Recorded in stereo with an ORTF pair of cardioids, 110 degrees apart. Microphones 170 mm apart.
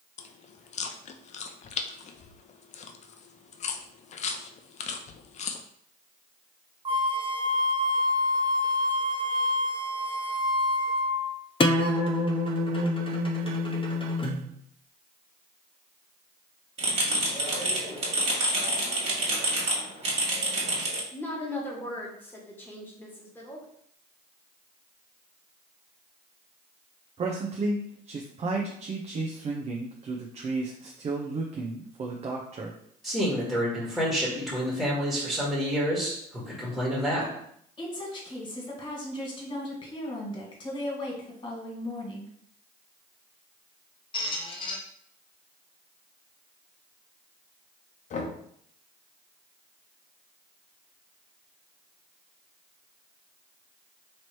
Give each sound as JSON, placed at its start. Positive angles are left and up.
{"t": 0.2, "sound": "chewing", "azimuth_deg": 45, "distance_m": 0.5}
{"t": 6.8, "sound": "a flute", "azimuth_deg": -30, "distance_m": 0.9}
{"t": 11.6, "sound": "a guitar", "azimuth_deg": 30, "distance_m": 0.8}
{"t": 16.8, "sound": "a bell", "azimuth_deg": -40, "distance_m": 2.0}
{"t": 21.1, "sound": "a woman speaking", "azimuth_deg": 10, "distance_m": 1.6}
{"t": 27.2, "sound": "a man speaking", "azimuth_deg": -40, "distance_m": 0.7}
{"t": 33.0, "sound": "a man speaking", "azimuth_deg": 0, "distance_m": 1.6}
{"t": 37.8, "sound": "a woman speaking", "azimuth_deg": 25, "distance_m": 2.0}
{"t": 44.1, "sound": "a squeak", "azimuth_deg": 30, "distance_m": 1.2}
{"t": 48.1, "sound": "knocking", "azimuth_deg": 45, "distance_m": 0.8}